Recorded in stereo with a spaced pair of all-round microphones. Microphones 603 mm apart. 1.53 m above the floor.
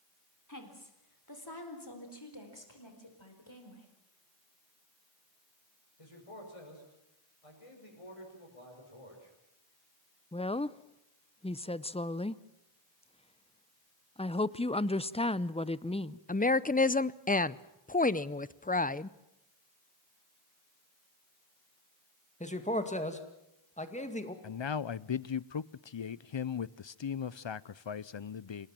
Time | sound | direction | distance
0.5 | a woman speaking | 30° left (ahead or behind) | 4 m
6.0 | a man speaking | 70° left (ahead or behind) | 6 m
10.3 | a woman speaking | 10° left (ahead or behind) | 0.5 m
16.3 | a woman speaking | 15° left (ahead or behind) | 0.5 m
22.4 | a man speaking | 10° left (ahead or behind) | 2 m
24.4 | a man speaking | 55° left (ahead or behind) | 0.6 m